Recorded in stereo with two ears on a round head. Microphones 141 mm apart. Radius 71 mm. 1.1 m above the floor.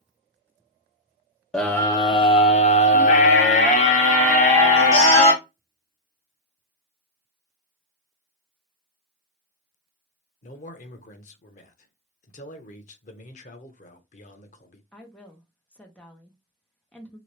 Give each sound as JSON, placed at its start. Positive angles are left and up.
{"t": 1.5, "sound": "a scream", "side_deg": 5, "distance_m": 0.5}
{"t": 10.4, "sound": "a man speaking", "side_deg": 50, "distance_m": 0.8}
{"t": 14.9, "sound": "a woman speaking", "side_deg": 10, "distance_m": 0.9}